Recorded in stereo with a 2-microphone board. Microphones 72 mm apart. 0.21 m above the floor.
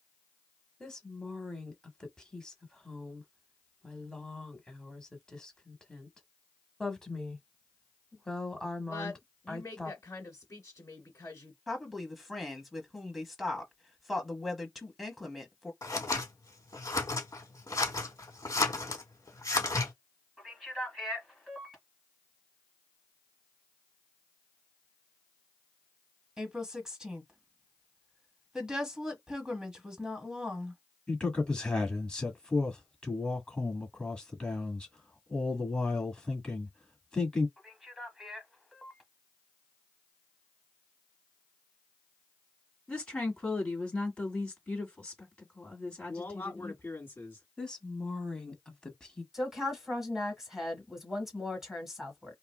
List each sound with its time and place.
0.8 s a woman speaking: 10° left (ahead or behind), 1.0 m
6.8 s a woman speaking: 10° left (ahead or behind), 1.0 m
8.9 s a woman speaking: 40° left (ahead or behind), 1.4 m
11.7 s a woman speaking: centre (ahead or behind), 1.0 m
15.8 s scissors: 50° left (ahead or behind), 1.1 m
20.4 s a man speaking: centre (ahead or behind), 1.9 m
26.4 s a woman speaking: 10° right (ahead or behind), 1.2 m
31.1 s a man speaking: 10° left (ahead or behind), 1.5 m
37.6 s a man speaking: 5° right (ahead or behind), 1.0 m
42.9 s a woman speaking: 15° left (ahead or behind), 1.9 m
46.1 s a man speaking: 35° left (ahead or behind), 2 m
47.6 s a woman speaking: 10° left (ahead or behind), 1.1 m
49.3 s a woman speaking: 5° right (ahead or behind), 1.2 m